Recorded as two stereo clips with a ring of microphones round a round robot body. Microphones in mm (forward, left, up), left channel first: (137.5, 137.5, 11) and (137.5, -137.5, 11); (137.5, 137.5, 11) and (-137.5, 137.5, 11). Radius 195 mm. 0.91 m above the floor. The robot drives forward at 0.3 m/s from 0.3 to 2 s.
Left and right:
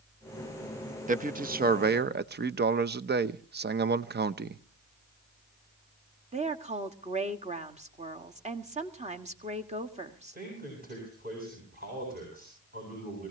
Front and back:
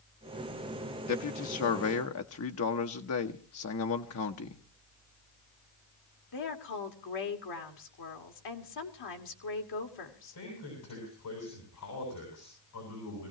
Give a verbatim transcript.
Deputy surveyor at three dollars a day, Sangamon County. They are called gray ground squirrels and sometimes gray gophers. Same thing takes place in politics under the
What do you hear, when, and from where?
1.1 s a man speaking: 25° right, 1.0 m; by 4.6 s 35° right, 0.8 m
6.3 s a woman speaking: 25° right, 1.9 m
10.3 s a man speaking: 30° right, 8 m